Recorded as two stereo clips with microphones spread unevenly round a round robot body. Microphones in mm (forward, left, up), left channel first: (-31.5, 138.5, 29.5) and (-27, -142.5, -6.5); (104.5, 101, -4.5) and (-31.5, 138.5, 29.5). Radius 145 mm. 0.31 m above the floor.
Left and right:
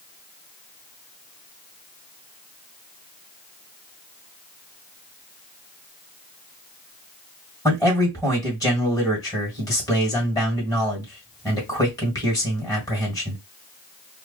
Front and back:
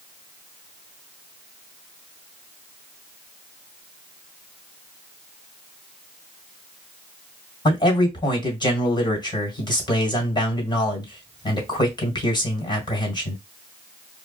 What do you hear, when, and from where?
7.7 s a man speaking: 10° left, 1.7 m